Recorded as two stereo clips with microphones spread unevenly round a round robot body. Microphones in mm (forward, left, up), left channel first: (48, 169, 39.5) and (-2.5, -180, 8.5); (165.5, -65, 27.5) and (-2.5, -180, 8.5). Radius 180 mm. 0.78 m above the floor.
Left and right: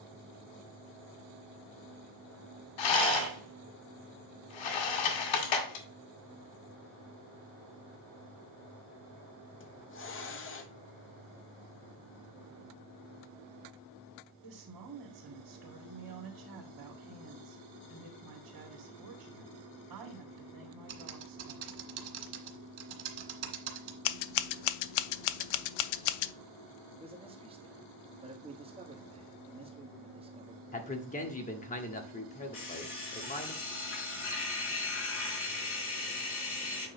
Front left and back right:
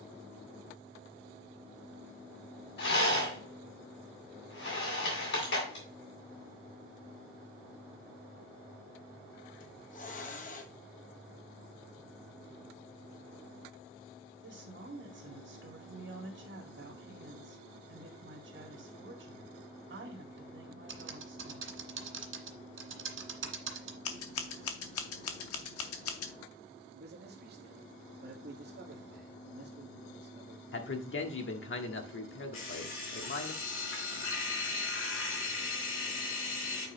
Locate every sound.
2.8 s a rattle: 90° left, 1.9 m
9.6 s a hiss: 50° left, 1.1 m
14.4 s a woman speaking: 125° right, 2.5 m
20.9 s typing on a keyboard: 125° right, 2 m
24.1 s scissors: 70° left, 0.6 m
26.9 s a man speaking: 165° right, 1.5 m
30.7 s a man speaking: 10° left, 1.7 m
32.5 s an alarm clock: 30° left, 4 m